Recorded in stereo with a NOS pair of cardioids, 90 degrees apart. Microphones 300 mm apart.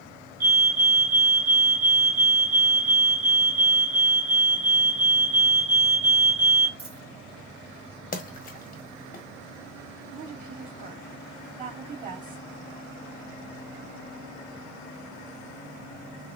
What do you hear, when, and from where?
0.4 s a fire alarm: 55° right, 2.0 m
6.8 s a dropped coin: 35° right, 2.5 m
8.1 s a splash: 30° left, 1.3 m
10.1 s a woman speaking: 25° right, 2.5 m